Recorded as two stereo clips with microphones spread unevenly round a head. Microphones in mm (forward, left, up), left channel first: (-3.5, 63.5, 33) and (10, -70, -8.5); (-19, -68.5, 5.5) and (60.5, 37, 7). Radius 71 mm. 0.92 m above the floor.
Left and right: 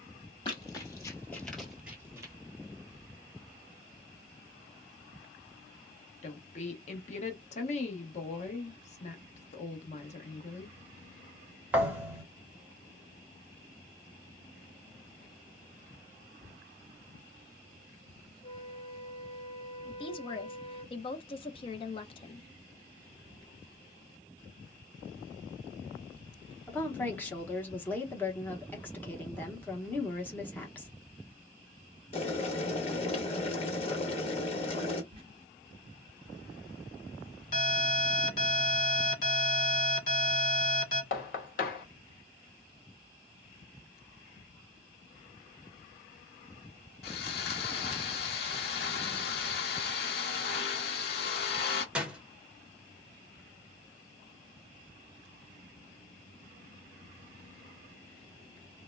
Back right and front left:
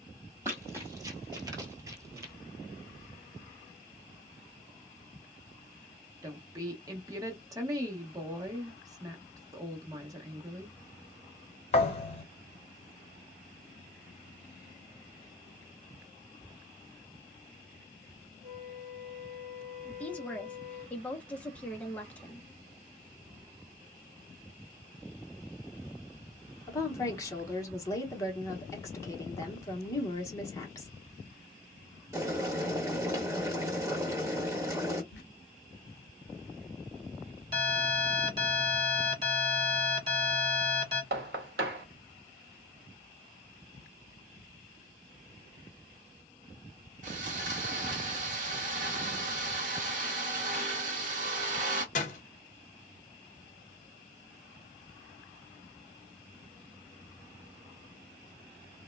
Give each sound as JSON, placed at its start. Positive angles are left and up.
{"t": 0.5, "sound": "running footsteps", "azimuth_deg": 120, "distance_m": 1.4}
{"t": 6.2, "sound": "a woman speaking", "azimuth_deg": 90, "distance_m": 0.9}
{"t": 11.7, "sound": "a thud", "azimuth_deg": -175, "distance_m": 1.0}
{"t": 18.4, "sound": "a flute", "azimuth_deg": 150, "distance_m": 1.4}
{"t": 19.9, "sound": "a woman speaking", "azimuth_deg": 155, "distance_m": 0.6}
{"t": 26.7, "sound": "a woman speaking", "azimuth_deg": -165, "distance_m": 0.9}
{"t": 32.1, "sound": "boiling", "azimuth_deg": 125, "distance_m": 0.9}
{"t": 35.1, "sound": "a squeak", "azimuth_deg": -140, "distance_m": 0.6}
{"t": 37.5, "sound": "an alarm", "azimuth_deg": 90, "distance_m": 1.7}
{"t": 41.1, "sound": "knocking", "azimuth_deg": 65, "distance_m": 0.8}
{"t": 47.0, "sound": "sawing", "azimuth_deg": 80, "distance_m": 0.9}
{"t": 52.0, "sound": "a door slam", "azimuth_deg": -160, "distance_m": 0.8}